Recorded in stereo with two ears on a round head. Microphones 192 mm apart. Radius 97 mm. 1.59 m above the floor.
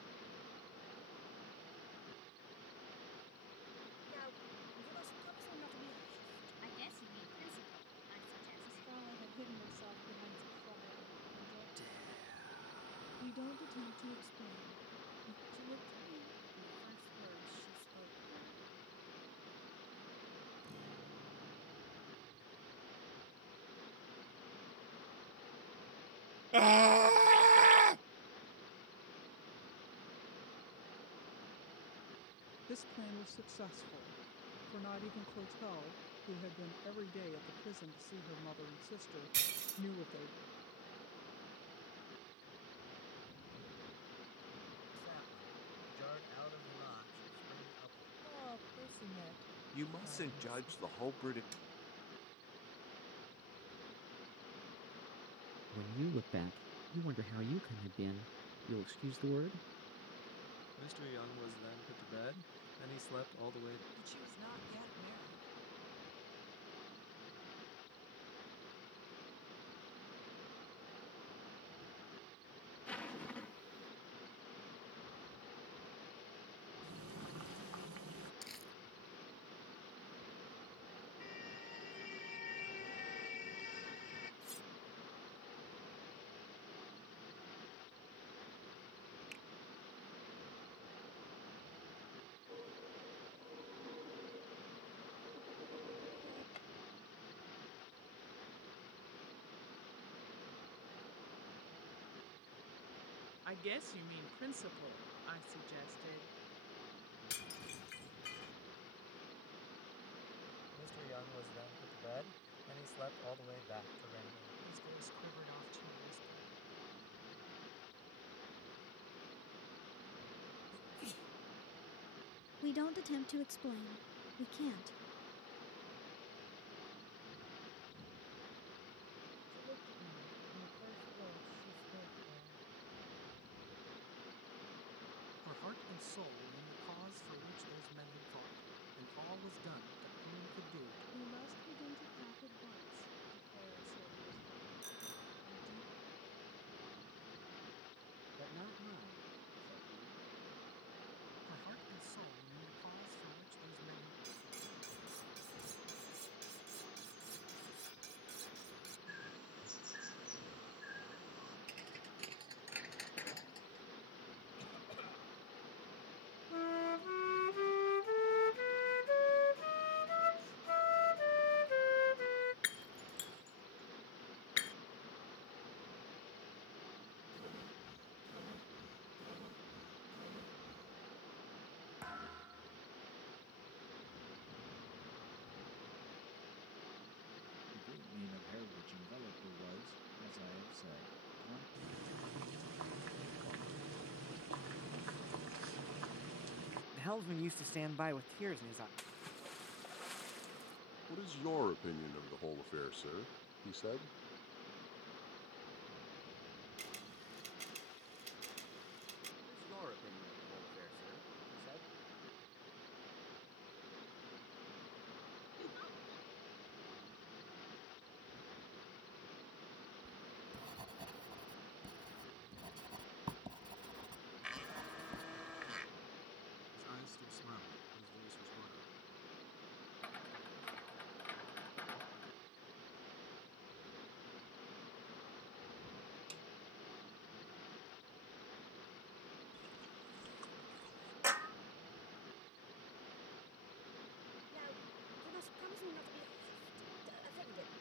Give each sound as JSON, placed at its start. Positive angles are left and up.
{"t": 4.1, "sound": "a woman speaking", "side_deg": 40}
{"t": 6.6, "sound": "a woman speaking", "side_deg": 40}
{"t": 8.6, "sound": "a woman speaking", "side_deg": -30}
{"t": 11.8, "sound": "whispering", "side_deg": -55}
{"t": 13.2, "sound": "a woman speaking", "side_deg": 40}
{"t": 15.5, "sound": "a woman speaking", "side_deg": -55}
{"t": 20.6, "sound": "a guitar", "side_deg": -30}
{"t": 26.5, "sound": "a scream", "side_deg": -40}
{"t": 32.7, "sound": "a woman speaking", "side_deg": 35}
{"t": 39.3, "sound": "breaking glass", "side_deg": -50}
{"t": 45.0, "sound": "a man speaking", "side_deg": 75}
{"t": 48.2, "sound": "a woman speaking", "side_deg": 10}
{"t": 49.7, "sound": "a man speaking", "side_deg": 15}
{"t": 51.5, "sound": "a snare drum", "side_deg": -40}
{"t": 55.7, "sound": "a man speaking", "side_deg": -60}
{"t": 60.8, "sound": "a man speaking", "side_deg": 60}
{"t": 64.0, "sound": "a woman speaking", "side_deg": -80}
{"t": 72.9, "sound": "a zipper", "side_deg": 5}
{"t": 76.8, "sound": "boiling", "side_deg": -65}
{"t": 78.4, "sound": "crumpling", "side_deg": 0}
{"t": 81.2, "sound": "a car horn", "side_deg": 35}
{"t": 84.4, "sound": "cutlery clinking", "side_deg": -5}
{"t": 89.3, "sound": "a finger snap", "side_deg": 0}
{"t": 92.5, "sound": "a dropped coin", "side_deg": -20}
{"t": 96.5, "sound": "a drawer", "side_deg": 30}
{"t": 103.5, "sound": "a woman speaking", "side_deg": -60}
{"t": 107.3, "sound": "dishes clattering", "side_deg": 55}
{"t": 110.8, "sound": "a man speaking", "side_deg": 10}
{"t": 114.6, "sound": "a woman speaking", "side_deg": -80}
{"t": 120.7, "sound": "a sneeze", "side_deg": 30}
{"t": 122.6, "sound": "a woman speaking", "side_deg": 55}
{"t": 129.5, "sound": "a woman speaking", "side_deg": -35}
{"t": 135.4, "sound": "a man speaking", "side_deg": -75}
{"t": 141.1, "sound": "a woman speaking", "side_deg": 20}
{"t": 144.8, "sound": "a bicycle bell", "side_deg": -70}
{"t": 148.4, "sound": "a man speaking", "side_deg": -35}
{"t": 151.5, "sound": "a man speaking", "side_deg": -60}
{"t": 154.2, "sound": "cutlery clinking", "side_deg": -50}
{"t": 159.1, "sound": "a bird", "side_deg": -5}
{"t": 161.7, "sound": "footsteps", "side_deg": -45}
{"t": 164.6, "sound": "a cough", "side_deg": 25}
{"t": 166.5, "sound": "a flute", "side_deg": 45}
{"t": 172.6, "sound": "breaking glass", "side_deg": 70}
{"t": 177.3, "sound": "breathing", "side_deg": -30}
{"t": 182.0, "sound": "a thud", "side_deg": -10}
{"t": 187.7, "sound": "a man speaking", "side_deg": -40}
{"t": 191.8, "sound": "boiling", "side_deg": -70}
{"t": 196.9, "sound": "a man speaking", "side_deg": -10}
{"t": 199.0, "sound": "a splash", "side_deg": 0}
{"t": 201.1, "sound": "a man speaking", "side_deg": 25}
{"t": 206.8, "sound": "a camera shutter", "side_deg": -30}
{"t": 209.4, "sound": "a man speaking", "side_deg": -10}
{"t": 215.6, "sound": "a giggle", "side_deg": 65}
{"t": 220.1, "sound": "writing", "side_deg": -20}
{"t": 224.4, "sound": "a blender", "side_deg": -5}
{"t": 226.8, "sound": "a man speaking", "side_deg": 65}
{"t": 230.0, "sound": "footsteps", "side_deg": 10}
{"t": 236.3, "sound": "a snare drum", "side_deg": -25}
{"t": 239.5, "sound": "chewing", "side_deg": -65}
{"t": 241.2, "sound": "a clap", "side_deg": -10}
{"t": 244.5, "sound": "a woman speaking", "side_deg": -35}